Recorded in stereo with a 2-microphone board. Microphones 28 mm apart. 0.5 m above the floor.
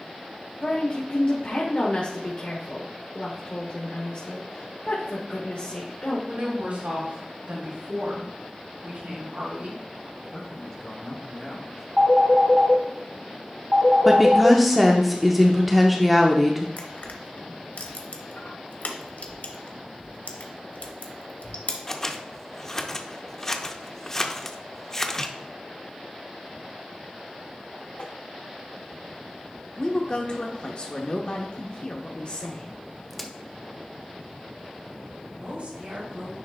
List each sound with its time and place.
0.6 s a woman speaking: 55° left (ahead or behind), 1.3 m
6.3 s a woman speaking: 70° right (ahead or behind), 3.5 m
10.2 s a man speaking: 25° left (ahead or behind), 1.9 m
12.0 s a phone ringing: 40° right (ahead or behind), 2.5 m
14.1 s a woman speaking: 5° right (ahead or behind), 0.7 m
16.8 s crushing: 85° left, 0.9 m
21.9 s scissors: 20° left (ahead or behind), 0.5 m
28.0 s tapping: 60° left (ahead or behind), 3 m
29.8 s a woman speaking: 40° left (ahead or behind), 0.9 m
33.1 s a crack: centre (ahead or behind), 0.7 m
35.4 s a woman speaking: 60° right (ahead or behind), 3 m